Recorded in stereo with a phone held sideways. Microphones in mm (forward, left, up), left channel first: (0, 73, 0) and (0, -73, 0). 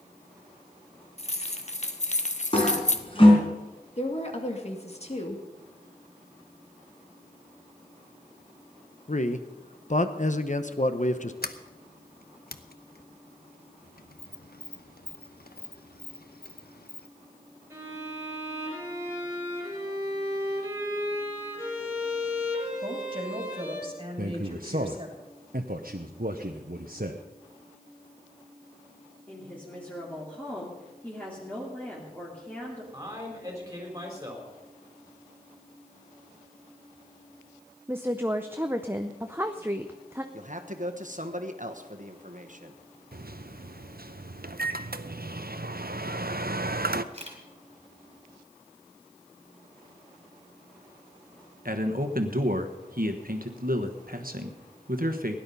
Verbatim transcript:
There were other faces too. Three, but as against what we've just... Both General Phillips and Major saw her and thought she was blushing at what he said. In his miserable home, he has no lamp or candle. I'm educated myself. Mister George Cheverton of High Street. You'll have to go to somebody else for the information. At an open door, he had painted Lilith passing, with her face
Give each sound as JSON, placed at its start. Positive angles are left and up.
{"t": 1.2, "sound": "keys jangling", "side_deg": 45, "distance_m": 1.5}
{"t": 2.5, "sound": "a toilet flushing", "side_deg": 35, "distance_m": 3.5}
{"t": 4.0, "sound": "a woman speaking", "side_deg": 40, "distance_m": 2.0}
{"t": 9.1, "sound": "a man speaking", "side_deg": 50, "distance_m": 0.9}
{"t": 11.4, "sound": "a sliding door", "side_deg": 75, "distance_m": 0.8}
{"t": 17.7, "sound": "a violin", "side_deg": -15, "distance_m": 4.5}
{"t": 22.8, "sound": "a woman speaking", "side_deg": -35, "distance_m": 3.0}
{"t": 24.2, "sound": "a man speaking", "side_deg": -65, "distance_m": 0.8}
{"t": 29.3, "sound": "a woman speaking", "side_deg": 10, "distance_m": 2.5}
{"t": 32.9, "sound": "a man speaking", "side_deg": -20, "distance_m": 4.0}
{"t": 37.9, "sound": "a woman speaking", "side_deg": -15, "distance_m": 0.6}
{"t": 40.3, "sound": "a man speaking", "side_deg": -55, "distance_m": 1.3}
{"t": 43.1, "sound": "a microwave", "side_deg": -75, "distance_m": 0.6}
{"t": 47.1, "sound": "a camera shutter", "side_deg": -40, "distance_m": 3.0}
{"t": 51.6, "sound": "a man speaking", "side_deg": -65, "distance_m": 1.2}